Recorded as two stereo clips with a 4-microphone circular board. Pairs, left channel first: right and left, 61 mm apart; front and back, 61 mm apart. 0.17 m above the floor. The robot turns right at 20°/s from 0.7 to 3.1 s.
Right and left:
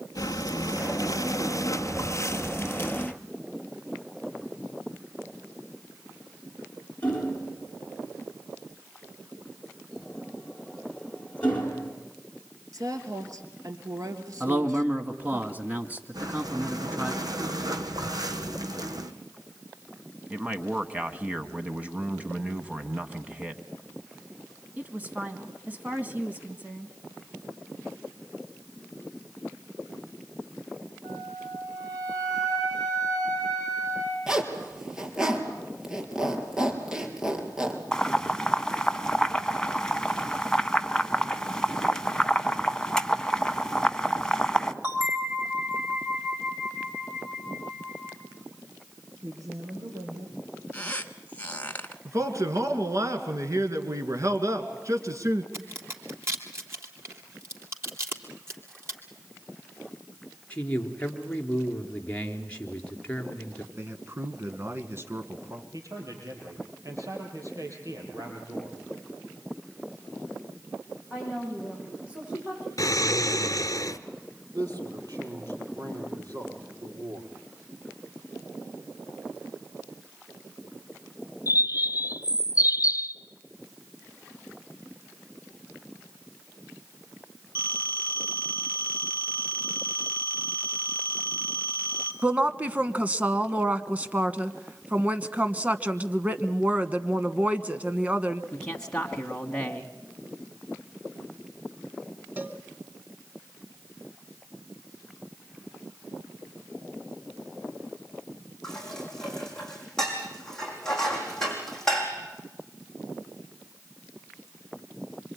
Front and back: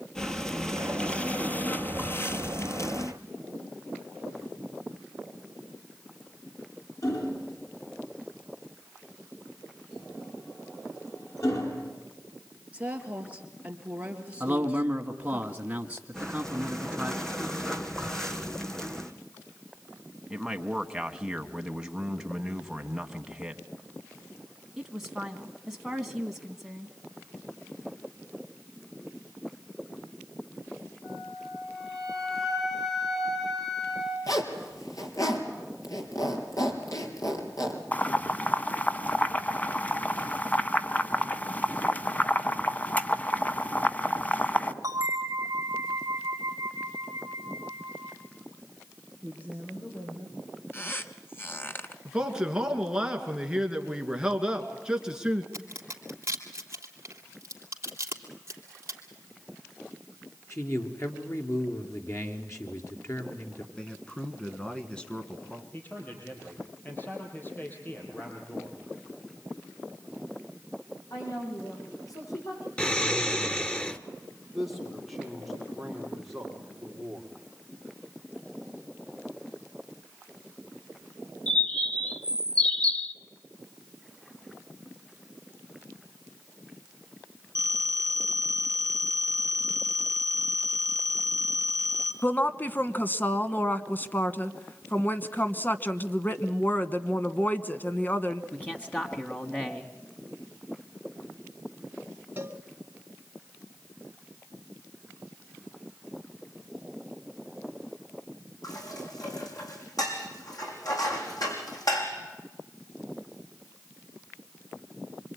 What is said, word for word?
Serve hot and pour over the sauce. A low murmur of applause announced that the compliment of the tribe. It might work out here, where there was room to maneuver and nothing to hit. It was final, as far as he was concerned. Folks at home will laugh when they hear that we were held up just as soon as... She knew every move of the game. She was determining to... They had proved a naughty historical problem. He turned it gently and saddled his face in around the door. I know you will, so keep up. This will change the grand result of the war. Will not be from Casal nor Aquasparta, from whence comes such unto the written word that one avoids it and the other... We can't stop here all day.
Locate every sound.
0.1 s breathing: 80° right, 1.3 m; by 3.1 s 35° right, 1.3 m
7.0 s hammering: 25° right, 4 m
12.7 s a woman speaking: 110° left, 3 m
14.4 s a man speaking: 130° left, 1.5 m
16.1 s breathing: 80° left, 1.8 m
20.3 s a man speaking: 110° left, 1.4 m
24.8 s a woman speaking: 100° left, 1.6 m
31.0 s a flute: 80° left, 9 m
34.3 s a zipper: 10° left, 3.5 m
37.9 s boiling: 25° right, 0.9 m
44.8 s a bell: 150° left, 3 m
49.2 s a woman speaking: 60° left, 5 m
50.7 s a squeak: 35° right, 1.5 m
52.0 s a man speaking: 100° left, 2.5 m
55.5 s a crack: 135° left, 3 m
60.5 s a man speaking: 25° right, 3.5 m
63.7 s a man speaking: 65° left, 1.5 m
65.7 s a man speaking: 60° left, 5.5 m
71.1 s a woman speaking: 20° left, 9 m
72.8 s snoring: 70° right, 1.1 m
74.5 s a man speaking: 90° left, 6 m
81.5 s a bird: 70° right, 0.8 m
87.5 s a phone ringing: 140° left, 3 m
92.2 s a woman speaking: 35° left, 1.2 m
98.5 s a man speaking: 30° right, 1.6 m
102.4 s a cowbell: 135° left, 2 m
108.6 s dishes clattering: 10° right, 6 m